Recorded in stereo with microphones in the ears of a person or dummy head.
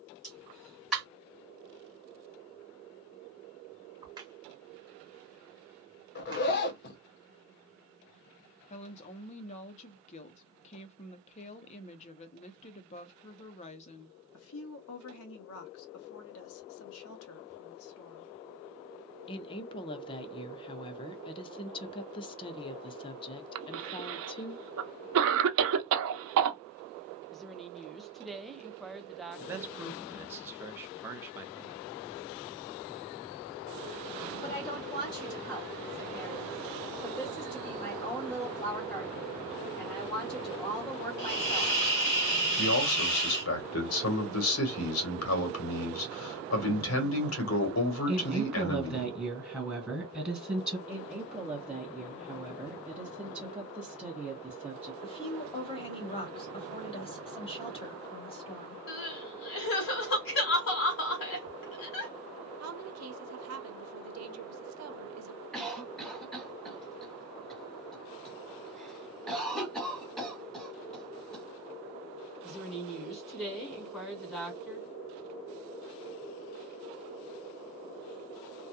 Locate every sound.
0.2 s a pop: centre (ahead or behind), 1.3 m
4.0 s a crack: 20° right (ahead or behind), 0.8 m
6.2 s a zipper: 55° left (ahead or behind), 0.6 m
8.7 s a woman speaking: 35° left (ahead or behind), 0.6 m
14.3 s a woman speaking: 75° left (ahead or behind), 0.8 m
19.3 s a woman speaking: 30° left (ahead or behind), 0.5 m
23.6 s a cough: 80° right, 0.8 m
27.3 s a woman speaking: centre (ahead or behind), 0.5 m
29.4 s a man speaking: 15° right (ahead or behind), 0.5 m
34.4 s a woman speaking: 10° left (ahead or behind), 1.1 m
41.2 s a hiss: 50° left (ahead or behind), 1.6 m
42.5 s a man speaking: 75° left (ahead or behind), 1.3 m
48.1 s a woman speaking: centre (ahead or behind), 1.5 m
50.9 s a woman speaking: 5° right (ahead or behind), 0.6 m
55.0 s a woman speaking: 30° left (ahead or behind), 1.2 m
58.9 s crying: 55° left (ahead or behind), 1.5 m
62.6 s a woman speaking: 75° right (ahead or behind), 0.8 m
65.5 s a cough: centre (ahead or behind), 1.4 m
72.4 s a woman speaking: centre (ahead or behind), 1.3 m